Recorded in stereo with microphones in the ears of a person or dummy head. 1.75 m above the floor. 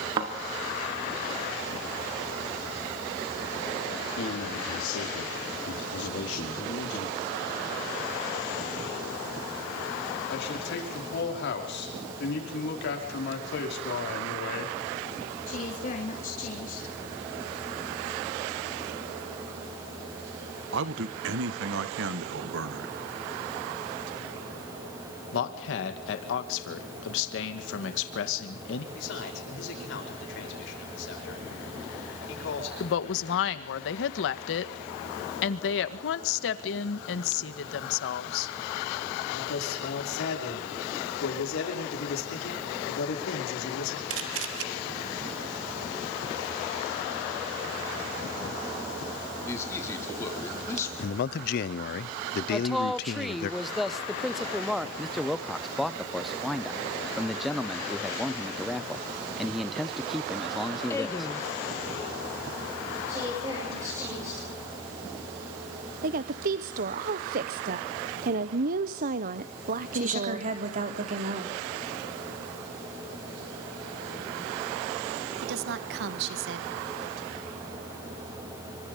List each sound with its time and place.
0.2 s a thud: 25° right (ahead or behind), 1.8 m
4.2 s a man speaking: 75° left (ahead or behind), 4.5 m
10.3 s a man speaking: 65° left (ahead or behind), 5.5 m
15.5 s a woman speaking: 50° left (ahead or behind), 4 m
20.7 s a man speaking: 70° right (ahead or behind), 1.7 m
25.3 s a man speaking: 75° left (ahead or behind), 2.5 m
28.9 s a man speaking: 75° left (ahead or behind), 7.5 m
32.8 s a woman speaking: 75° left (ahead or behind), 1.7 m
39.3 s a man speaking: 80° left, 6 m
44.1 s a camera shutter: 80° right, 3 m
49.5 s a man speaking: 15° left (ahead or behind), 5 m
51.0 s a man speaking: 55° left (ahead or behind), 0.6 m
52.5 s a woman speaking: centre (ahead or behind), 1.1 m
55.0 s a man speaking: centre (ahead or behind), 0.8 m
60.9 s a woman speaking: 15° left (ahead or behind), 1.2 m
63.1 s a woman speaking: 20° right (ahead or behind), 9 m
66.0 s a woman speaking: 50° right (ahead or behind), 1.0 m
69.9 s a woman speaking: 45° right (ahead or behind), 4 m
75.4 s a woman speaking: 70° right (ahead or behind), 1.6 m